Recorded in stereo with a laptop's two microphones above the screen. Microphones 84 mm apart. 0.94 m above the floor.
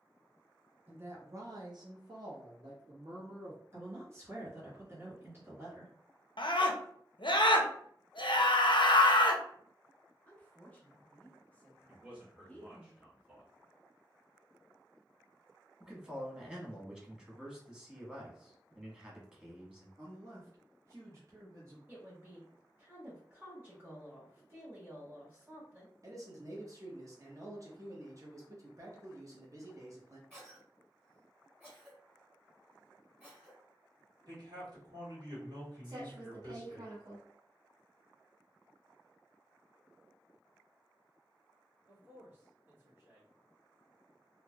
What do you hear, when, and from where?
0.9 s a woman speaking: 20° right (ahead or behind), 0.6 m; by 3.6 s 55° right (ahead or behind), 1.5 m
3.7 s a woman speaking: 30° right (ahead or behind), 1.2 m
6.4 s a scream: 70° left (ahead or behind), 0.5 m
10.3 s a woman speaking: 15° left (ahead or behind), 0.7 m
11.9 s a man speaking: 15° right (ahead or behind), 1.3 m
15.8 s a man speaking: 10° right (ahead or behind), 1.2 m
20.0 s a man speaking: 35° right (ahead or behind), 0.8 m
21.9 s a woman speaking: 20° right (ahead or behind), 1.2 m
26.0 s a man speaking: 40° right (ahead or behind), 0.9 m
30.3 s a cough: 30° right (ahead or behind), 1.5 m
34.3 s a man speaking: 55° right (ahead or behind), 1.5 m
35.8 s a woman speaking: 60° right (ahead or behind), 1.8 m
41.9 s a man speaking: 25° right (ahead or behind), 1.0 m